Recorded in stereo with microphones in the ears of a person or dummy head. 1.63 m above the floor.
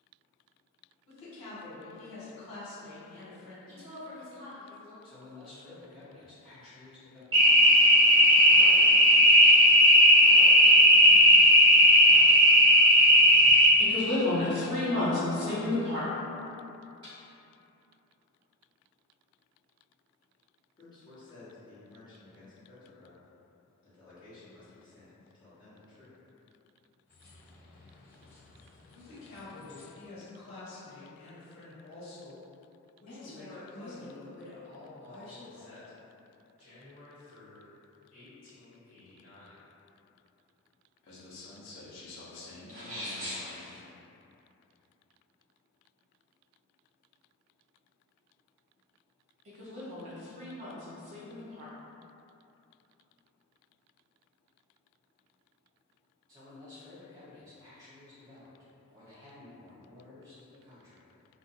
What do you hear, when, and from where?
1.1 s a woman speaking: 35° left (ahead or behind), 1.3 m
3.7 s a woman speaking: 75° right (ahead or behind), 0.9 m
5.0 s a man speaking: centre (ahead or behind), 1.0 m
7.3 s an alarm: 30° right (ahead or behind), 1.0 m
13.8 s a woman speaking: 75° right (ahead or behind), 1.1 m
17.0 s a snare drum: 30° right (ahead or behind), 1.6 m
20.8 s a man speaking: 25° left (ahead or behind), 0.9 m
27.1 s keys jangling: 10° left (ahead or behind), 1.4 m
28.9 s a woman speaking: 75° left (ahead or behind), 1.4 m
33.1 s a woman speaking: 65° left (ahead or behind), 1.6 m
34.6 s a man speaking: 70° left (ahead or behind), 1.4 m
41.0 s a man speaking: 65° left (ahead or behind), 1.0 m
42.7 s a sneeze: 50° right (ahead or behind), 0.6 m
49.5 s a woman speaking: 40° right (ahead or behind), 0.5 m
56.3 s a man speaking: 20° right (ahead or behind), 0.7 m